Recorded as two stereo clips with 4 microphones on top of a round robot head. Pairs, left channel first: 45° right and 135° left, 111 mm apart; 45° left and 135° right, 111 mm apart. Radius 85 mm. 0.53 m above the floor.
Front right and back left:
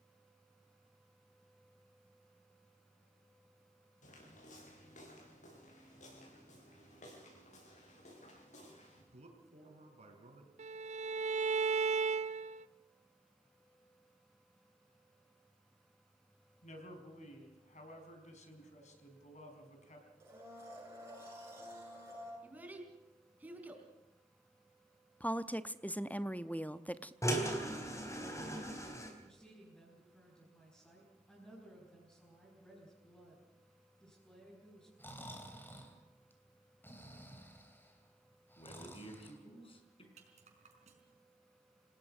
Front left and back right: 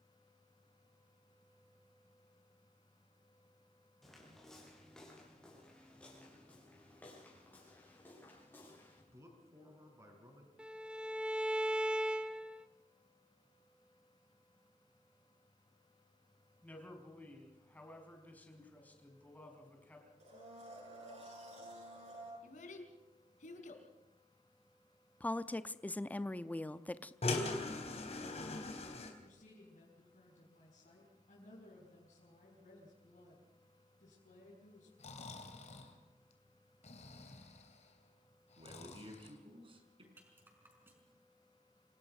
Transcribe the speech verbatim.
Look Forward by Roman. Never believe, however disinterested, the love of a captive. You ready? Here we go. Politics is an emery wheel that keeps... Preceding them, the turns of my sight, another of them slide, red as blood, display whose... Well, dear pupils,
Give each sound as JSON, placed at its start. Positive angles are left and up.
{"t": 4.0, "sound": "footsteps", "azimuth_deg": -40, "distance_m": 8.5}
{"t": 9.1, "sound": "a man speaking", "azimuth_deg": 160, "distance_m": 5.5}
{"t": 10.6, "sound": "a violin", "azimuth_deg": 145, "distance_m": 0.9}
{"t": 16.6, "sound": "a man speaking", "azimuth_deg": -30, "distance_m": 4.5}
{"t": 20.2, "sound": "a blender", "azimuth_deg": -160, "distance_m": 9.5}
{"t": 22.4, "sound": "a child speaking", "azimuth_deg": 55, "distance_m": 3.5}
{"t": 25.2, "sound": "a woman speaking", "azimuth_deg": 0, "distance_m": 0.7}
{"t": 27.2, "sound": "a drill", "azimuth_deg": 15, "distance_m": 4.0}
{"t": 29.2, "sound": "a woman speaking", "azimuth_deg": 35, "distance_m": 6.0}
{"t": 35.0, "sound": "snoring", "azimuth_deg": 25, "distance_m": 3.0}
{"t": 38.6, "sound": "a man speaking", "azimuth_deg": -90, "distance_m": 5.0}
{"t": 40.2, "sound": "a rattle", "azimuth_deg": 155, "distance_m": 5.0}